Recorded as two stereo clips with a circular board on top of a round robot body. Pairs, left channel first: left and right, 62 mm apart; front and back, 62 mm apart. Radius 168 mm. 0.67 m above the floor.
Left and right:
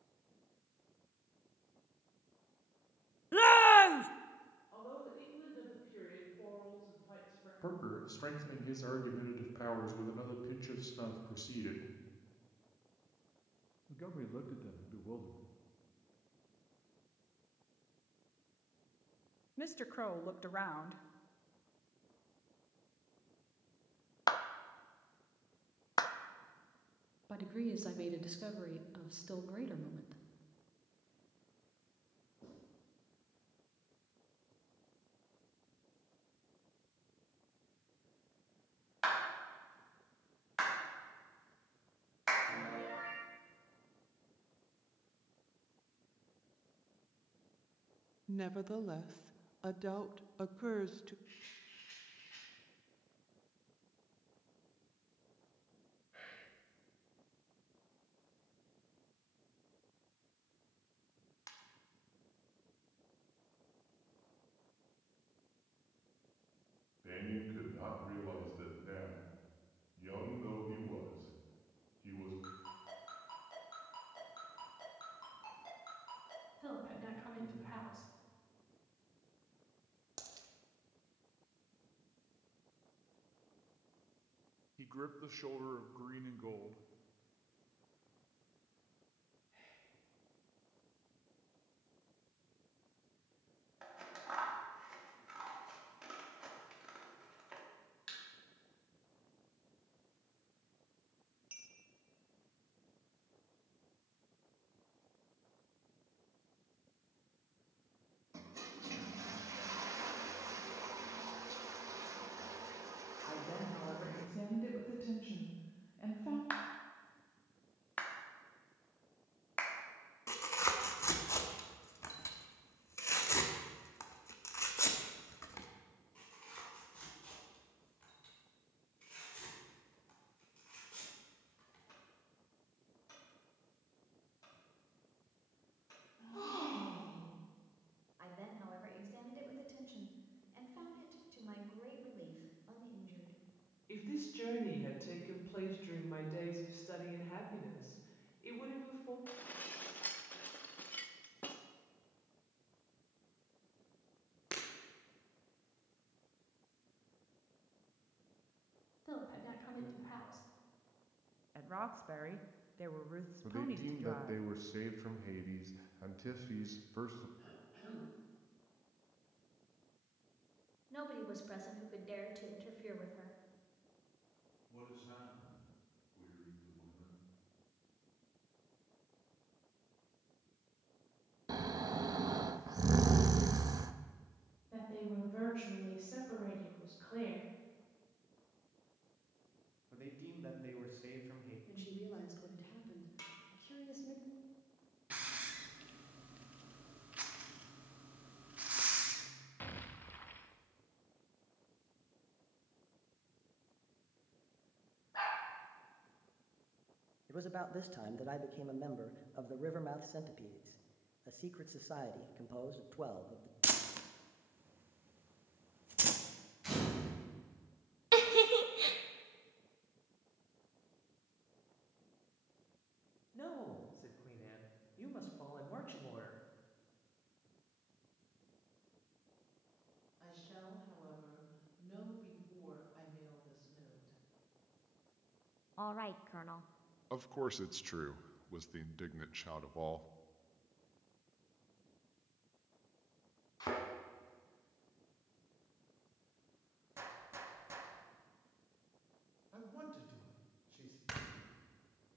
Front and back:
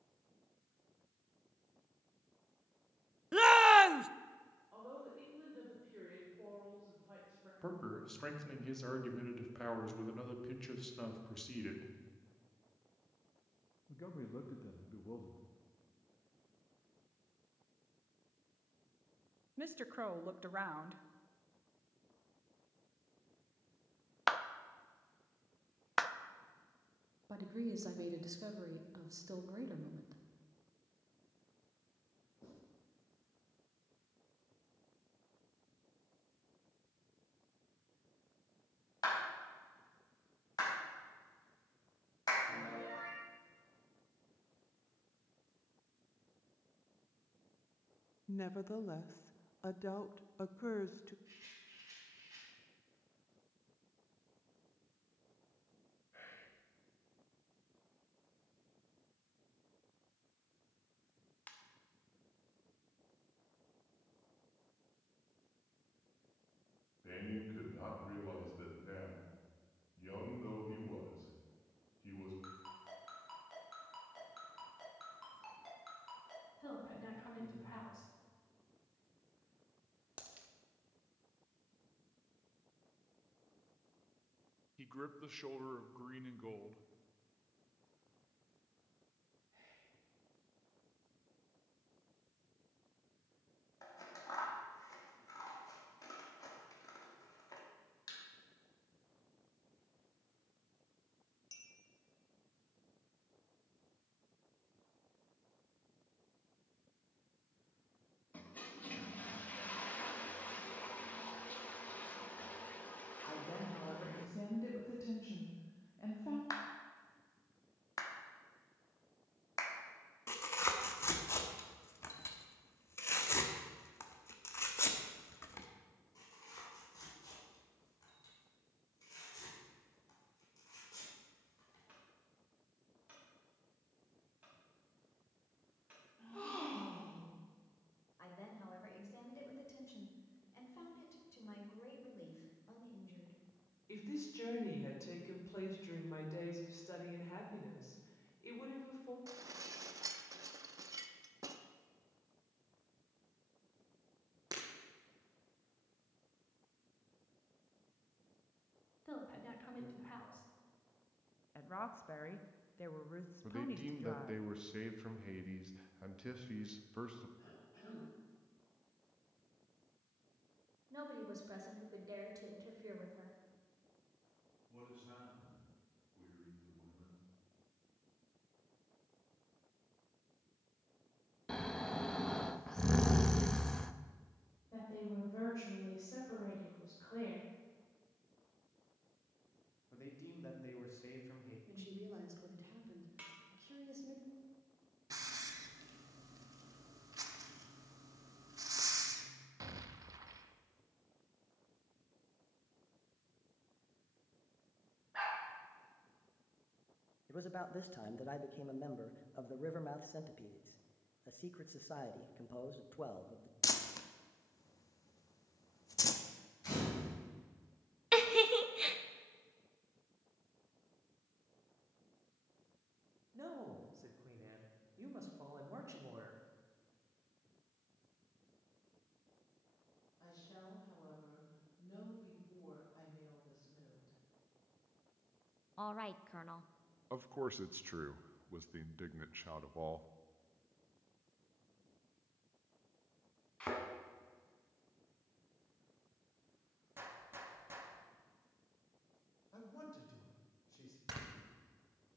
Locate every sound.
3.3 s a shout: 115° left, 0.5 m
4.7 s a woman speaking: 110° left, 2.5 m
7.6 s a man speaking: 85° left, 1.8 m
13.9 s a man speaking: 30° left, 0.9 m
19.6 s a woman speaking: 135° left, 0.7 m
24.3 s a clap: 90° left, 0.6 m
27.3 s a woman speaking: 160° right, 1.3 m
32.4 s writing: 40° left, 6 m
39.0 s a clap: straight ahead, 5 m
42.5 s a piano: 25° right, 4 m
48.3 s a woman speaking: 15° right, 0.6 m
51.2 s a rattle: 145° left, 3.5 m
56.1 s whispering: 20° left, 1.0 m
61.5 s a ringtone: 65° left, 1.4 m
67.0 s a man speaking: 35° right, 4 m
72.4 s a ringtone: 90° left, 4 m
76.6 s a woman speaking: 5° left, 6 m
80.2 s a dropped coin: 110° right, 0.9 m
84.8 s a man speaking: 95° right, 0.8 m
89.5 s whispering: 155° left, 3 m
93.8 s scissors: 10° right, 2 m
98.1 s a thud: 15° left, 2.5 m
101.5 s a clink: 20° right, 1.6 m
108.3 s a toilet flushing: 60° right, 1.0 m
113.3 s a woman speaking: 35° left, 1.7 m
116.5 s a clap: 25° left, 1.7 m
120.3 s tearing paper: 45° left, 1.1 m
126.2 s tearing paper: 20° left, 3.5 m
131.9 s a clunk: 115° left, 6 m
136.2 s a gasp: 70° left, 2 m
138.2 s a woman speaking: 40° right, 3 m
143.9 s a woman speaking: 40° left, 2.5 m
149.3 s dishes clattering: 155° left, 0.7 m
154.5 s breaking glass: 165° left, 1.9 m
159.1 s a woman speaking: 70° left, 2 m
161.6 s a woman speaking: 45° right, 0.8 m
163.4 s a man speaking: 105° right, 1.0 m
167.4 s a cough: straight ahead, 6.5 m
170.9 s a woman speaking: straight behind, 2.5 m
174.7 s a man speaking: 110° left, 6.5 m
181.5 s snoring: 80° right, 0.7 m
184.7 s a woman speaking: 15° left, 4.5 m
189.9 s a man speaking: 35° right, 2 m
191.7 s a woman speaking: 140° left, 2 m
193.2 s a snare drum: 115° left, 2.5 m
195.1 s a hiss: 160° right, 1.1 m
199.6 s an explosion: 150° left, 0.5 m
205.1 s a dog barking: 105° left, 4 m
207.3 s a man speaking: 45° right, 1.0 m
213.6 s crumpling: 30° right, 0.5 m
216.6 s a camera shutter: straight ahead, 5 m
218.1 s a giggle: 100° right, 0.6 m
223.3 s a man speaking: 145° left, 1.9 m
230.2 s a woman speaking: straight ahead, 5 m
235.8 s a woman speaking: 65° left, 0.5 m
237.1 s a man speaking: 170° right, 0.6 m
243.6 s a thud: 75° left, 2 m
247.0 s a gunshot: 135° right, 1.6 m
249.5 s a man speaking: 25° right, 3 m
251.1 s snoring: 175° left, 1.3 m